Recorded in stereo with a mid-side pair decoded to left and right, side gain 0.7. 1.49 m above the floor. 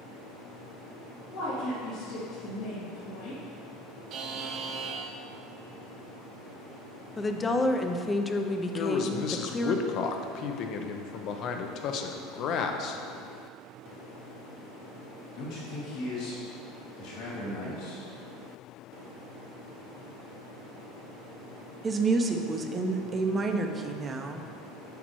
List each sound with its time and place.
1.3 s a woman speaking: 70° left, 2.5 m
4.1 s a buzzer: 55° right, 0.9 m
7.2 s a woman speaking: 15° left, 0.6 m
8.7 s a man speaking: 55° left, 0.8 m
15.3 s a man speaking: 70° left, 2.5 m
21.8 s a woman speaking: 25° right, 0.7 m